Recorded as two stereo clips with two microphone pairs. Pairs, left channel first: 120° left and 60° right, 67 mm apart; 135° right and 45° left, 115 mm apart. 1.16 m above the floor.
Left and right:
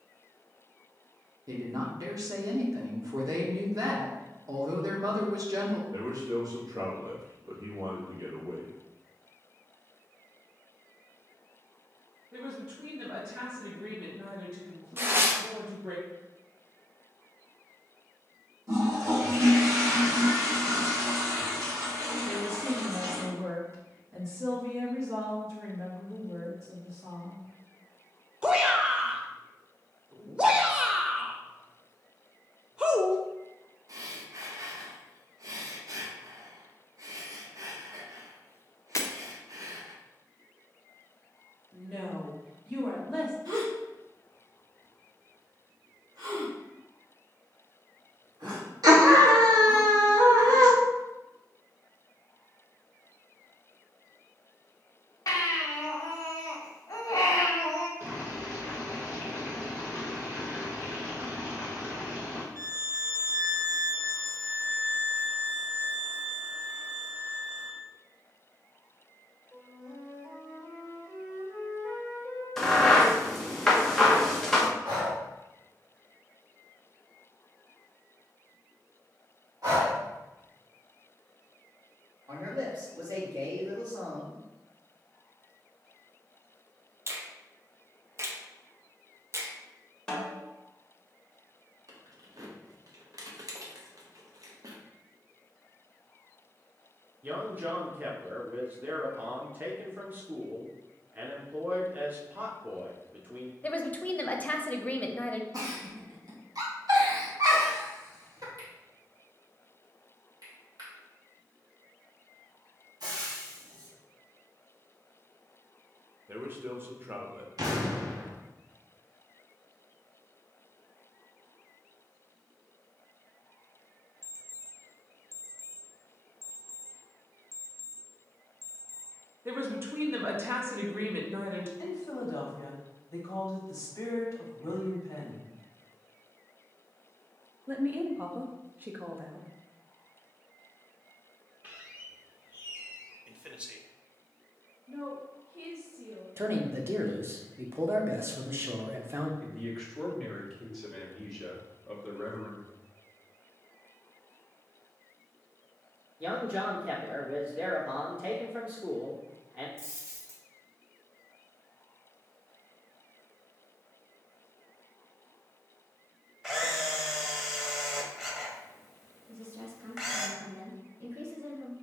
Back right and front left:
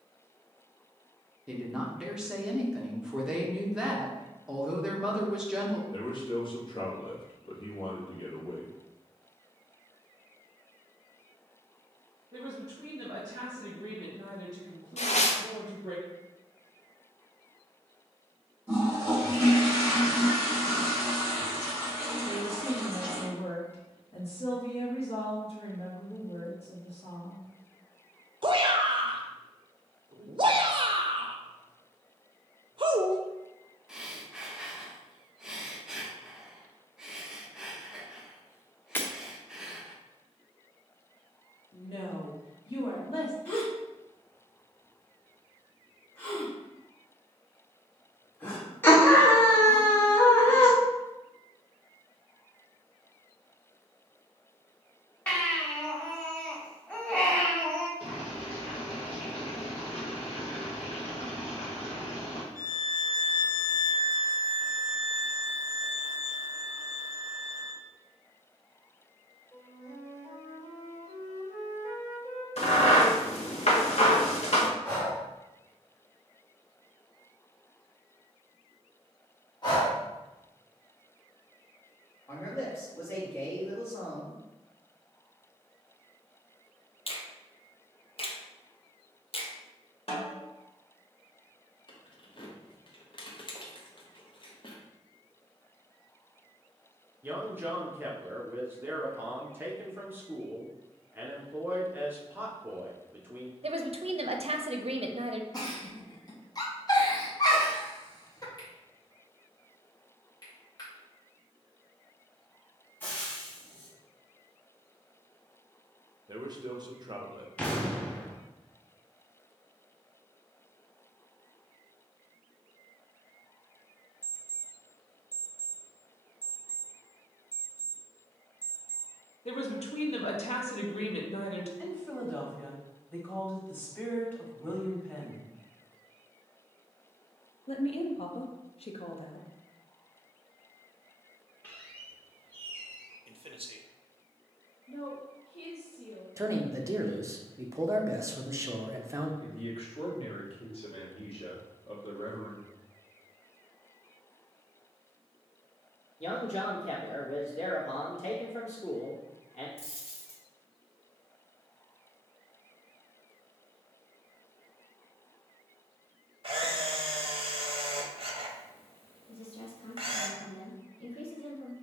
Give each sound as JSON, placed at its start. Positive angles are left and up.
{"t": 1.5, "sound": "a woman speaking", "azimuth_deg": -35, "distance_m": 1.0}
{"t": 5.9, "sound": "a man speaking", "azimuth_deg": -90, "distance_m": 1.2}
{"t": 12.3, "sound": "a woman speaking", "azimuth_deg": -10, "distance_m": 1.3}
{"t": 15.0, "sound": "tearing paper", "azimuth_deg": -120, "distance_m": 0.5}
{"t": 18.7, "sound": "a toilet flushing", "azimuth_deg": -25, "distance_m": 2.0}
{"t": 22.2, "sound": "a woman speaking", "azimuth_deg": -100, "distance_m": 1.3}
{"t": 28.4, "sound": "a shout", "azimuth_deg": 15, "distance_m": 0.6}
{"t": 33.9, "sound": "breathing", "azimuth_deg": -35, "distance_m": 0.6}
{"t": 39.0, "sound": "breaking glass", "azimuth_deg": 155, "distance_m": 0.5}
{"t": 41.7, "sound": "a woman speaking", "azimuth_deg": -150, "distance_m": 1.6}
{"t": 43.5, "sound": "a gasp", "azimuth_deg": -60, "distance_m": 1.5}
{"t": 48.8, "sound": "a scream", "azimuth_deg": -60, "distance_m": 1.1}
{"t": 55.3, "sound": "a baby crying", "azimuth_deg": 145, "distance_m": 1.1}
{"t": 58.0, "sound": "boiling", "azimuth_deg": -110, "distance_m": 1.5}
{"t": 62.5, "sound": "a violin", "azimuth_deg": -60, "distance_m": 1.7}
{"t": 69.5, "sound": "a flute", "azimuth_deg": -135, "distance_m": 1.8}
{"t": 72.6, "sound": "a crack", "azimuth_deg": -160, "distance_m": 0.8}
{"t": 74.8, "sound": "breathing", "azimuth_deg": -65, "distance_m": 2.0}
{"t": 79.6, "sound": "breathing", "azimuth_deg": -85, "distance_m": 1.5}
{"t": 82.3, "sound": "a man speaking", "azimuth_deg": -65, "distance_m": 1.7}
{"t": 87.1, "sound": "a finger snap", "azimuth_deg": -105, "distance_m": 0.6}
{"t": 90.1, "sound": "a snare drum", "azimuth_deg": -165, "distance_m": 1.4}
{"t": 91.9, "sound": "keys jangling", "azimuth_deg": -90, "distance_m": 0.7}
{"t": 97.2, "sound": "a man speaking", "azimuth_deg": -15, "distance_m": 0.7}
{"t": 103.6, "sound": "a woman speaking", "azimuth_deg": 55, "distance_m": 0.5}
{"t": 105.5, "sound": "a giggle", "azimuth_deg": -80, "distance_m": 1.0}
{"t": 108.6, "sound": "cutlery clinking", "azimuth_deg": -80, "distance_m": 1.6}
{"t": 113.0, "sound": "frying", "azimuth_deg": -60, "distance_m": 1.3}
{"t": 116.3, "sound": "a man speaking", "azimuth_deg": -5, "distance_m": 0.7}
{"t": 117.6, "sound": "an explosion", "azimuth_deg": -55, "distance_m": 0.7}
{"t": 124.2, "sound": "an alarm clock", "azimuth_deg": -85, "distance_m": 0.7}
{"t": 129.4, "sound": "a woman speaking", "azimuth_deg": -115, "distance_m": 0.8}
{"t": 131.8, "sound": "a woman speaking", "azimuth_deg": 150, "distance_m": 1.3}
{"t": 137.7, "sound": "a woman speaking", "azimuth_deg": -125, "distance_m": 0.5}
{"t": 141.6, "sound": "a squeak", "azimuth_deg": -80, "distance_m": 0.9}
{"t": 143.3, "sound": "a man speaking", "azimuth_deg": 10, "distance_m": 0.6}
{"t": 144.9, "sound": "a woman speaking", "azimuth_deg": -110, "distance_m": 1.1}
{"t": 146.4, "sound": "a man speaking", "azimuth_deg": -15, "distance_m": 0.6}
{"t": 149.4, "sound": "a man speaking", "azimuth_deg": -155, "distance_m": 1.3}
{"t": 156.2, "sound": "a man speaking", "azimuth_deg": -130, "distance_m": 1.3}
{"t": 159.8, "sound": "a dropped coin", "azimuth_deg": -105, "distance_m": 1.4}
{"t": 166.4, "sound": "a camera shutter", "azimuth_deg": 20, "distance_m": 0.7}
{"t": 169.3, "sound": "a woman speaking", "azimuth_deg": -110, "distance_m": 1.0}